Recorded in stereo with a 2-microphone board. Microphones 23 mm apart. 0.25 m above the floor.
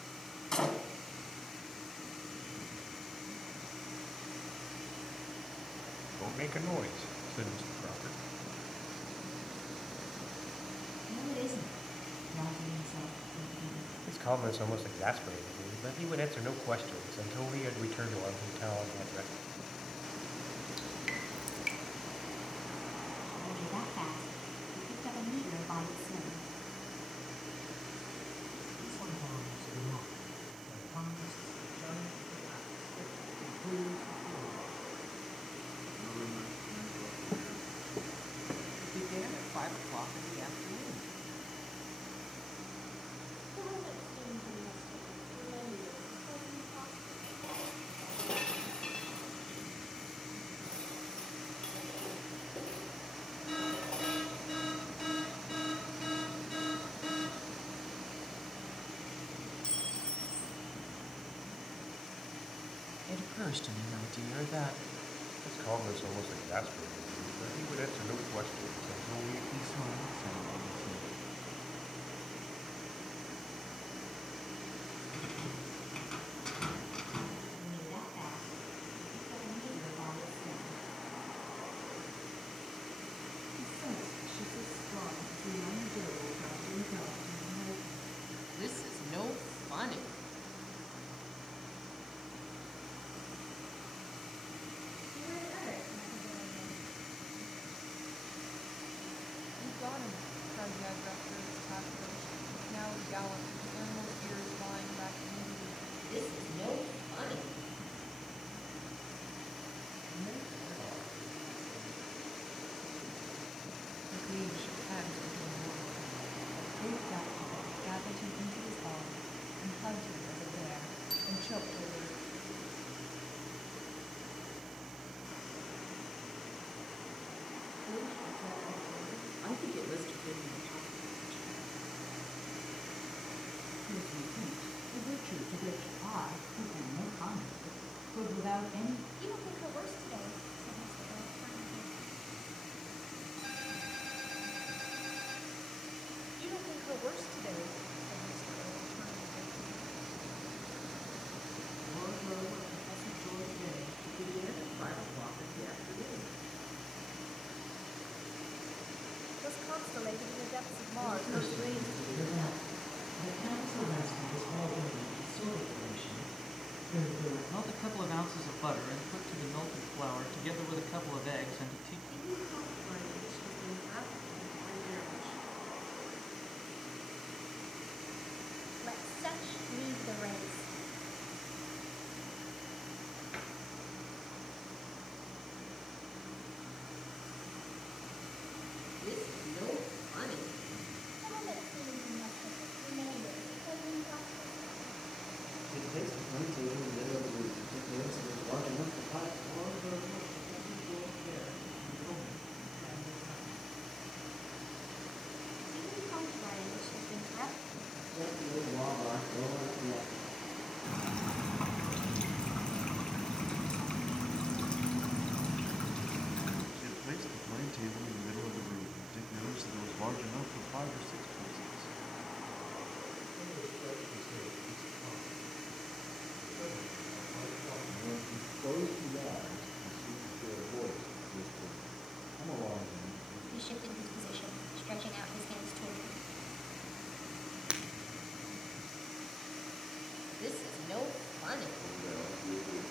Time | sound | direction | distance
0.5 | a door slam | 30° left (ahead or behind) | 1.7 m
6.2 | a man speaking | 15° right (ahead or behind) | 1.1 m
11.1 | a woman speaking | 45° right (ahead or behind) | 1.9 m
14.1 | a man speaking | 5° right (ahead or behind) | 1.0 m
20.8 | dripping | 25° right (ahead or behind) | 1.3 m
23.4 | a woman speaking | 15° left (ahead or behind) | 1.6 m
28.8 | a man speaking | 5° left (ahead or behind) | 9.5 m
31.6 | a man speaking | 25° right (ahead or behind) | 6.5 m
36.0 | a man speaking | 15° left (ahead or behind) | 2.5 m
37.3 | footsteps | 5° right (ahead or behind) | 0.6 m
38.8 | a man speaking | 5° right (ahead or behind) | 1.4 m
43.6 | a woman speaking | 45° right (ahead or behind) | 7.5 m
47.2 | dishes clattering | 45° left (ahead or behind) | 4.5 m
53.5 | an alarm | 10° left (ahead or behind) | 6.5 m
59.6 | a clink | 50° left (ahead or behind) | 1.4 m
63.1 | a woman speaking | 10° right (ahead or behind) | 1.0 m
65.5 | a man speaking | 20° left (ahead or behind) | 1.1 m
69.5 | a man speaking | 30° right (ahead or behind) | 1.5 m
75.1 | a rattle | 25° left (ahead or behind) | 1.7 m
77.5 | a woman speaking | 65° left (ahead or behind) | 7 m
83.6 | a woman speaking | 55° right (ahead or behind) | 3 m
88.6 | a woman speaking | 5° left (ahead or behind) | 1.3 m
95.1 | a woman speaking | 30° left (ahead or behind) | 4 m
99.6 | a woman speaking | 30° left (ahead or behind) | 1.1 m
106.1 | a woman speaking | 15° right (ahead or behind) | 5.5 m
110.1 | a man speaking | 45° right (ahead or behind) | 2.5 m
114.1 | a woman speaking | 5° left (ahead or behind) | 1.7 m
121.1 | a bicycle bell | 15° left (ahead or behind) | 6 m
127.9 | a woman speaking | 55° left (ahead or behind) | 7.5 m
129.4 | a woman speaking | 10° right (ahead or behind) | 3 m
133.9 | a woman speaking | 35° right (ahead or behind) | 2 m
139.2 | a woman speaking | 35° left (ahead or behind) | 1.4 m
143.4 | a ringtone | 10° right (ahead or behind) | 7.5 m
146.4 | a woman speaking | 15° right (ahead or behind) | 1.1 m
151.8 | a man speaking | 5° right (ahead or behind) | 1.9 m
154.0 | a man speaking | 30° right (ahead or behind) | 3 m
159.4 | a woman speaking | 25° right (ahead or behind) | 1.0 m
161.0 | a woman speaking | 35° left (ahead or behind) | 7 m
167.5 | a man speaking | 40° left (ahead or behind) | 1.6 m
172.1 | a woman speaking | 5° right (ahead or behind) | 3 m
178.8 | a woman speaking | 35° left (ahead or behind) | 1.1 m
183.3 | a cupboard door | 30° right (ahead or behind) | 3 m
189.0 | a woman speaking | 65° left (ahead or behind) | 3.5 m
191.2 | a woman speaking | 45° right (ahead or behind) | 9 m
195.7 | a man speaking | 15° right (ahead or behind) | 5.5 m
199.4 | a man speaking | 55° right (ahead or behind) | 3 m
205.7 | a woman speaking | 45° left (ahead or behind) | 1.8 m
207.9 | a man speaking | centre (ahead or behind) | 4.5 m
210.8 | dripping | 60° left (ahead or behind) | 1.8 m
216.8 | a man speaking | 45° right (ahead or behind) | 1.3 m
223.4 | a man speaking | 15° left (ahead or behind) | 7.5 m
227.9 | a man speaking | 15° left (ahead or behind) | 3.5 m
233.5 | a woman speaking | 30° left (ahead or behind) | 1.8 m
237.7 | breaking glass | 65° right (ahead or behind) | 1.6 m
240.4 | a woman speaking | 20° right (ahead or behind) | 1.7 m
241.8 | a man speaking | 60° left (ahead or behind) | 5 m